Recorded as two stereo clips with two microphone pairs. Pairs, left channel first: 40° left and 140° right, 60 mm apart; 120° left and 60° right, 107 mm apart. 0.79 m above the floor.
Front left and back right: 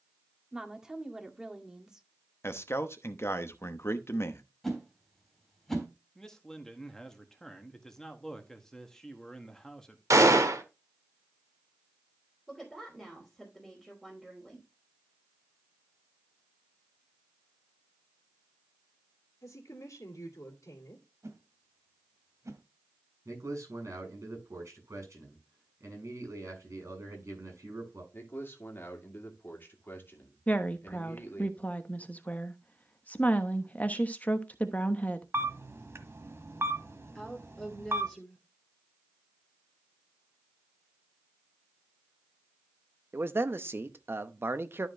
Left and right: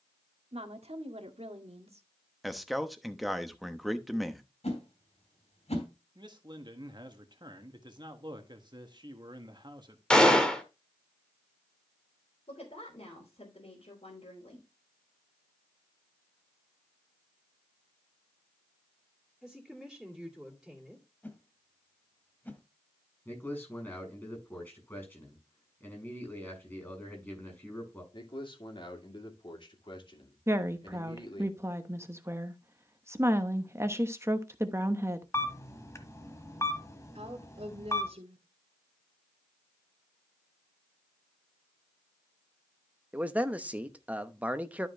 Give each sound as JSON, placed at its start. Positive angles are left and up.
{"t": 0.5, "sound": "a woman speaking", "azimuth_deg": -60, "distance_m": 1.6}
{"t": 2.4, "sound": "a man speaking", "azimuth_deg": 25, "distance_m": 0.9}
{"t": 4.6, "sound": "a whoosh", "azimuth_deg": 125, "distance_m": 3.5}
{"t": 6.2, "sound": "a man speaking", "azimuth_deg": -40, "distance_m": 1.6}
{"t": 10.1, "sound": "a gunshot", "azimuth_deg": -160, "distance_m": 1.5}
{"t": 12.5, "sound": "a woman speaking", "azimuth_deg": 135, "distance_m": 3.0}
{"t": 19.4, "sound": "a woman speaking", "azimuth_deg": 30, "distance_m": 2.5}
{"t": 21.2, "sound": "a whoosh", "azimuth_deg": -165, "distance_m": 1.6}
{"t": 23.2, "sound": "a man speaking", "azimuth_deg": -170, "distance_m": 7.0}
{"t": 28.1, "sound": "a man speaking", "azimuth_deg": 85, "distance_m": 2.5}
{"t": 30.5, "sound": "a woman speaking", "azimuth_deg": -10, "distance_m": 1.0}
{"t": 35.3, "sound": "a camera shutter", "azimuth_deg": 180, "distance_m": 1.3}
{"t": 37.1, "sound": "a woman speaking", "azimuth_deg": -40, "distance_m": 1.8}
{"t": 43.1, "sound": "a man speaking", "azimuth_deg": -130, "distance_m": 0.8}